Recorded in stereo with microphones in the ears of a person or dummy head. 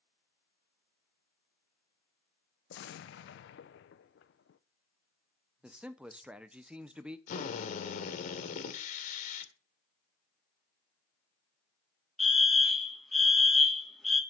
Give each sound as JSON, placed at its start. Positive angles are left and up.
{"t": 2.7, "sound": "an explosion", "side_deg": 65, "distance_m": 0.6}
{"t": 5.6, "sound": "a man speaking", "side_deg": -5, "distance_m": 0.6}
{"t": 7.3, "sound": "a drill", "side_deg": 50, "distance_m": 1.6}
{"t": 12.2, "sound": "a fire alarm", "side_deg": 0, "distance_m": 1.0}